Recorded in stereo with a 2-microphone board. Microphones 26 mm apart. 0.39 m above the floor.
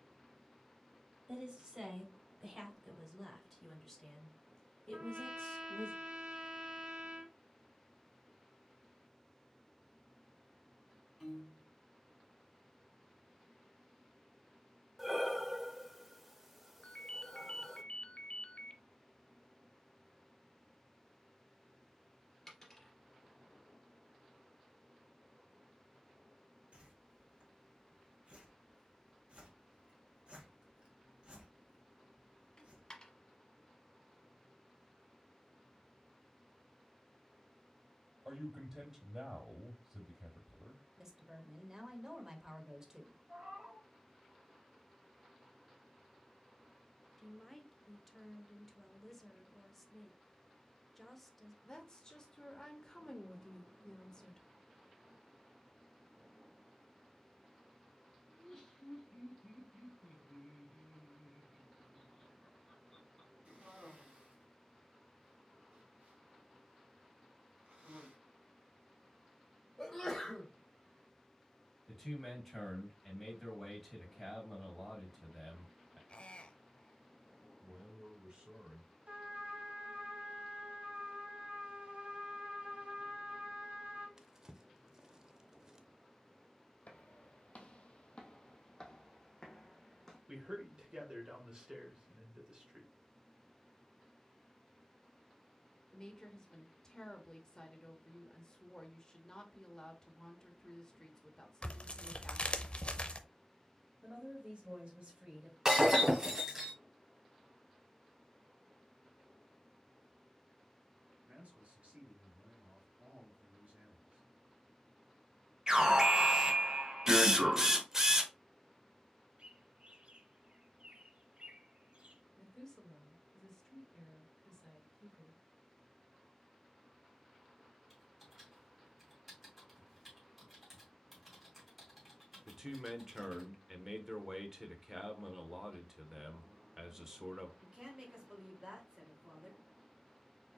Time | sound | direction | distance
1.3 | a woman speaking | 35° right (ahead or behind) | 2.5 m
4.9 | a trumpet | 40° right (ahead or behind) | 0.6 m
11.2 | a piano | 5° right (ahead or behind) | 3 m
15.0 | breathing | 10° right (ahead or behind) | 0.6 m
16.8 | a ringtone | 45° left (ahead or behind) | 0.5 m
22.5 | a dropped coin | 10° left (ahead or behind) | 2 m
26.7 | a whoosh | 50° right (ahead or behind) | 1.5 m
32.6 | a dropped coin | 25° left (ahead or behind) | 1.1 m
38.2 | a man speaking | 20° right (ahead or behind) | 2.5 m
41.0 | a woman speaking | 20° right (ahead or behind) | 1.2 m
43.3 | a cat meowing | 70° right (ahead or behind) | 3 m
47.2 | a woman speaking | centre (ahead or behind) | 0.8 m
51.6 | a woman speaking | 25° left (ahead or behind) | 1.1 m
58.3 | laughter | 5° right (ahead or behind) | 1.7 m
63.5 | a cough | 75° right (ahead or behind) | 3 m
69.8 | a sneeze | 10° left (ahead or behind) | 1.9 m
71.9 | a man speaking | centre (ahead or behind) | 3 m
76.1 | a squeak | 50° left (ahead or behind) | 0.5 m
77.6 | a man speaking | 40° right (ahead or behind) | 2.5 m
79.1 | a trumpet | 65° right (ahead or behind) | 1.5 m
84.2 | a drawer | 25° right (ahead or behind) | 0.6 m
86.9 | footsteps | 70° left (ahead or behind) | 1.0 m
90.3 | a man speaking | 40° right (ahead or behind) | 1.6 m
95.9 | a woman speaking | 25° left (ahead or behind) | 0.9 m
101.6 | tearing paper | 45° left (ahead or behind) | 0.6 m
104.0 | a woman speaking | 55° right (ahead or behind) | 1.7 m
105.7 | breaking glass | 25° right (ahead or behind) | 1.7 m
111.2 | a man speaking | 65° right (ahead or behind) | 3 m
115.7 | an alarm | 30° right (ahead or behind) | 1.2 m
117.1 | a drill | 25° right (ahead or behind) | 0.7 m
119.4 | a bird | 55° right (ahead or behind) | 0.7 m
122.4 | a woman speaking | 20° left (ahead or behind) | 1.1 m
127.9 | typing on a keyboard | 10° right (ahead or behind) | 2.5 m
132.5 | a man speaking | 20° right (ahead or behind) | 0.8 m
137.6 | a woman speaking | 35° right (ahead or behind) | 1.5 m